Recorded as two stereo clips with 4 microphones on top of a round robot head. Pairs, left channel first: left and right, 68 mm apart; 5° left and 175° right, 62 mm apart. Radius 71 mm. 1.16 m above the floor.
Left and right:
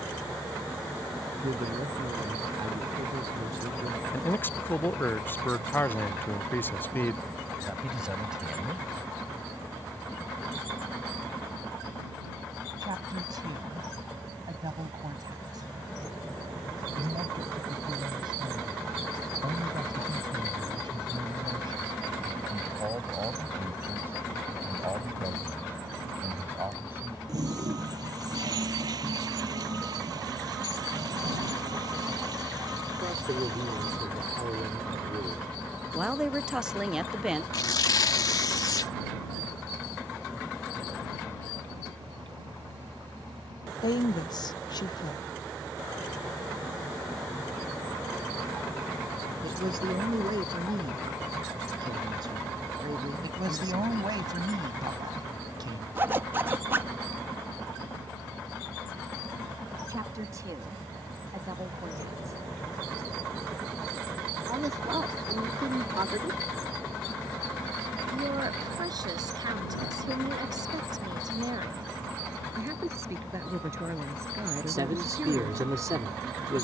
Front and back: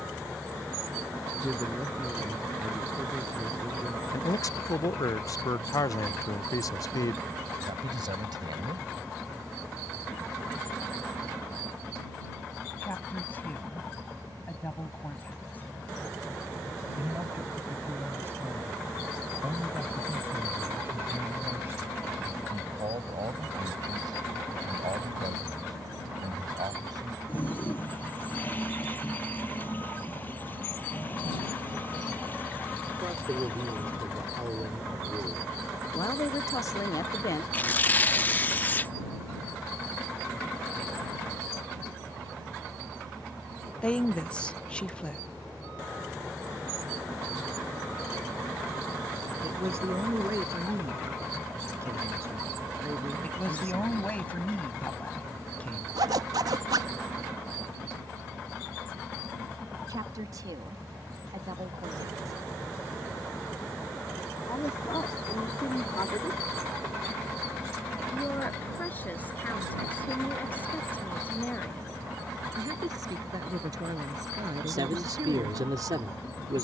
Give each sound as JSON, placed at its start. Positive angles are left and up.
{"t": 1.4, "sound": "a man speaking", "azimuth_deg": -95}
{"t": 4.1, "sound": "a man speaking", "azimuth_deg": 30}
{"t": 7.6, "sound": "a man speaking", "azimuth_deg": -170}
{"t": 12.8, "sound": "a woman speaking", "azimuth_deg": -65}
{"t": 17.0, "sound": "a man speaking", "azimuth_deg": -115}
{"t": 22.5, "sound": "a man speaking", "azimuth_deg": -155}
{"t": 27.3, "sound": "a toilet flushing", "azimuth_deg": -65}
{"t": 33.0, "sound": "a man speaking", "azimuth_deg": -120}
{"t": 35.9, "sound": "a woman speaking", "azimuth_deg": -10}
{"t": 37.5, "sound": "tearing paper", "azimuth_deg": 60}
{"t": 43.8, "sound": "a woman speaking", "azimuth_deg": 75}
{"t": 49.4, "sound": "a man speaking", "azimuth_deg": -120}
{"t": 53.2, "sound": "a man speaking", "azimuth_deg": -70}
{"t": 56.0, "sound": "a zipper", "azimuth_deg": -155}
{"t": 59.9, "sound": "a woman speaking", "azimuth_deg": -140}
{"t": 64.5, "sound": "a woman speaking", "azimuth_deg": -50}
{"t": 68.1, "sound": "a woman speaking", "azimuth_deg": -65}
{"t": 72.5, "sound": "a woman speaking", "azimuth_deg": -145}
{"t": 74.7, "sound": "a man speaking", "azimuth_deg": -140}